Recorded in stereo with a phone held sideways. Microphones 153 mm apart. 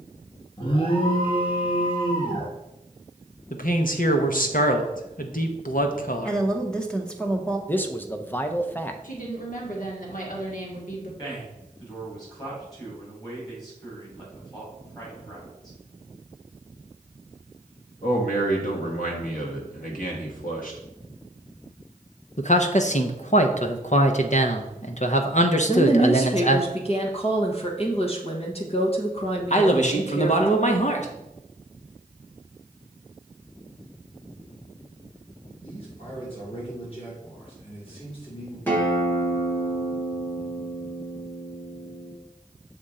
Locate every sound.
0.6 s an alarm: 35° left (ahead or behind), 1.2 m
3.5 s a man speaking: 70° left (ahead or behind), 0.8 m
6.2 s a woman speaking: 5° left (ahead or behind), 0.7 m
7.7 s a man speaking: 15° left (ahead or behind), 0.6 m
9.0 s a woman speaking: 65° left (ahead or behind), 1.8 m
11.2 s a man speaking: 25° left (ahead or behind), 3.5 m
18.0 s a man speaking: 70° left (ahead or behind), 1.5 m
22.4 s a man speaking: 55° left (ahead or behind), 0.7 m
25.6 s a woman speaking: 45° left (ahead or behind), 1.1 m
29.5 s a man speaking: 55° left (ahead or behind), 1.0 m
35.6 s a man speaking: 40° left (ahead or behind), 3 m
38.7 s a guitar: 10° left (ahead or behind), 1.3 m